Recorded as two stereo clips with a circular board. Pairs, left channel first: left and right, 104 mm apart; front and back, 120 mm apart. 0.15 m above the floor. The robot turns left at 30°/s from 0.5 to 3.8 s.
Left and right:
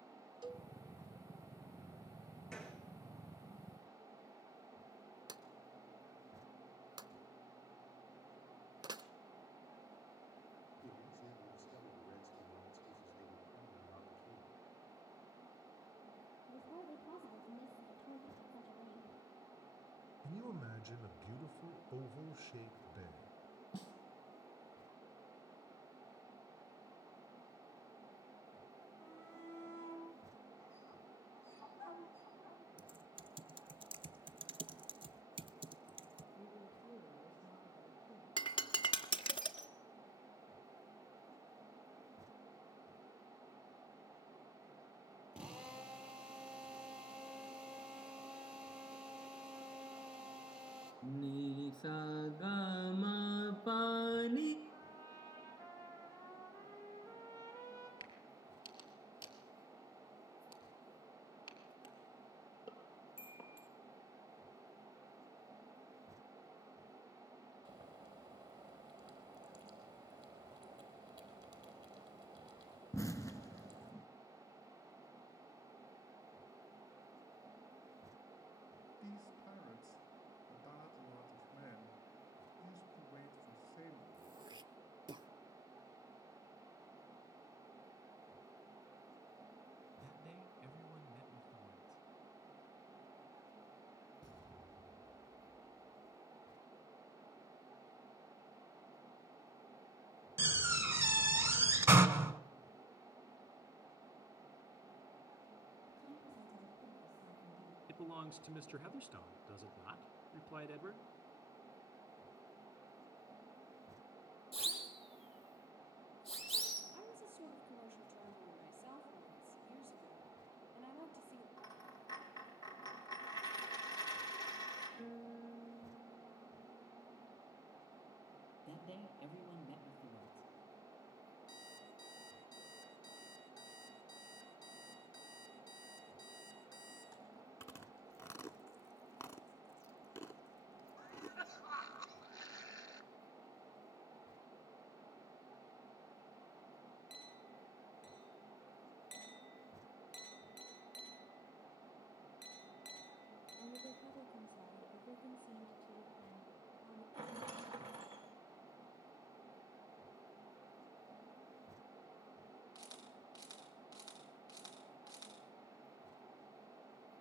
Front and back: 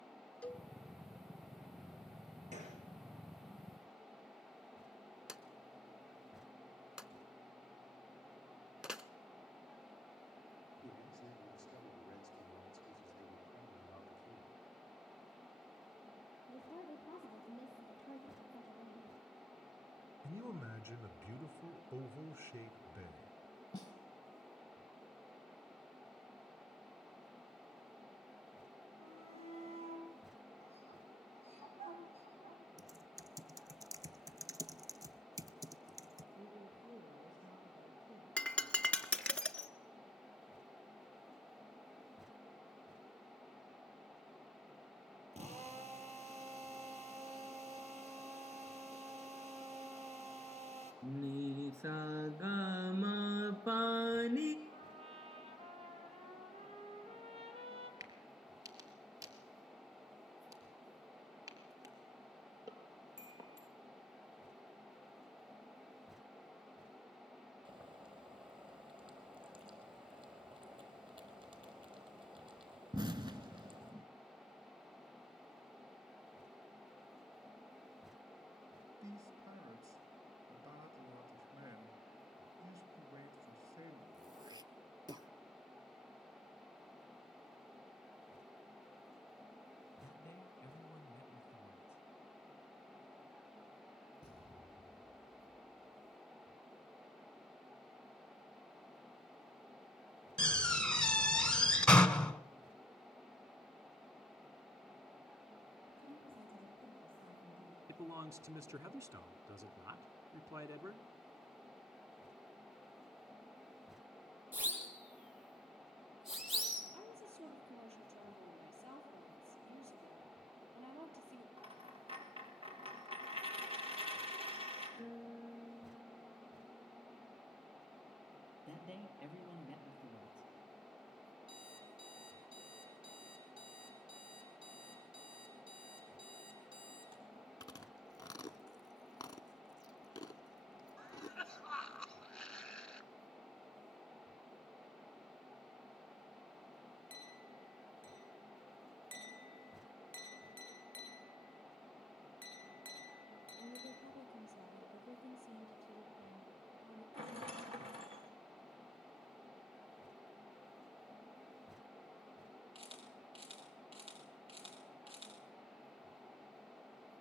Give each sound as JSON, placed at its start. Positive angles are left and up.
{"t": 0.4, "sound": "a cowbell", "azimuth_deg": -75, "distance_m": 1.0}
{"t": 2.5, "sound": "a gunshot", "azimuth_deg": 175, "distance_m": 5.0}
{"t": 5.3, "sound": "a drawer", "azimuth_deg": -95, "distance_m": 0.9}
{"t": 10.8, "sound": "a man speaking", "azimuth_deg": 85, "distance_m": 7.5}
{"t": 16.5, "sound": "a woman speaking", "azimuth_deg": 90, "distance_m": 3.5}
{"t": 20.2, "sound": "a man speaking", "azimuth_deg": -125, "distance_m": 1.4}
{"t": 23.7, "sound": "a snare drum", "azimuth_deg": 55, "distance_m": 3.5}
{"t": 29.0, "sound": "a shout", "azimuth_deg": 155, "distance_m": 7.5}
{"t": 32.8, "sound": "typing on a keyboard", "azimuth_deg": -120, "distance_m": 0.7}
{"t": 36.4, "sound": "a woman speaking", "azimuth_deg": 170, "distance_m": 5.5}
{"t": 38.4, "sound": "breaking glass", "azimuth_deg": 80, "distance_m": 1.4}
{"t": 45.3, "sound": "a drill", "azimuth_deg": -170, "distance_m": 3.5}
{"t": 51.0, "sound": "singing", "azimuth_deg": 120, "distance_m": 1.5}
{"t": 54.6, "sound": "a trumpet", "azimuth_deg": 155, "distance_m": 3.5}
{"t": 58.0, "sound": "a crack", "azimuth_deg": 125, "distance_m": 3.0}
{"t": 63.2, "sound": "a chime", "azimuth_deg": 120, "distance_m": 1.8}
{"t": 67.7, "sound": "boiling", "azimuth_deg": -135, "distance_m": 4.5}
{"t": 72.9, "sound": "an explosion", "azimuth_deg": 140, "distance_m": 0.7}
{"t": 79.0, "sound": "a man speaking", "azimuth_deg": 130, "distance_m": 2.5}
{"t": 84.1, "sound": "throat clearing", "azimuth_deg": -130, "distance_m": 0.9}
{"t": 90.0, "sound": "a man speaking", "azimuth_deg": -15, "distance_m": 1.0}
{"t": 94.2, "sound": "an explosion", "azimuth_deg": 50, "distance_m": 3.5}
{"t": 100.4, "sound": "a door slam", "azimuth_deg": -65, "distance_m": 1.0}
{"t": 105.9, "sound": "a woman speaking", "azimuth_deg": -140, "distance_m": 8.5}
{"t": 107.9, "sound": "a man speaking", "azimuth_deg": -145, "distance_m": 1.2}
{"t": 114.5, "sound": "a siren", "azimuth_deg": 105, "distance_m": 6.0}
{"t": 116.9, "sound": "a woman speaking", "azimuth_deg": -155, "distance_m": 4.5}
{"t": 121.6, "sound": "a dropped coin", "azimuth_deg": 140, "distance_m": 6.0}
{"t": 125.0, "sound": "a guitar", "azimuth_deg": 135, "distance_m": 2.0}
{"t": 128.7, "sound": "a man speaking", "azimuth_deg": 100, "distance_m": 3.0}
{"t": 131.5, "sound": "an alarm clock", "azimuth_deg": 140, "distance_m": 4.5}
{"t": 137.6, "sound": "chewing", "azimuth_deg": 40, "distance_m": 0.8}
{"t": 141.0, "sound": "a cough", "azimuth_deg": 80, "distance_m": 1.4}
{"t": 147.1, "sound": "a clink", "azimuth_deg": -130, "distance_m": 9.5}
{"t": 153.6, "sound": "a woman speaking", "azimuth_deg": 165, "distance_m": 4.0}
{"t": 157.1, "sound": "a rattle", "azimuth_deg": -145, "distance_m": 3.0}
{"t": 162.8, "sound": "a camera shutter", "azimuth_deg": 140, "distance_m": 7.0}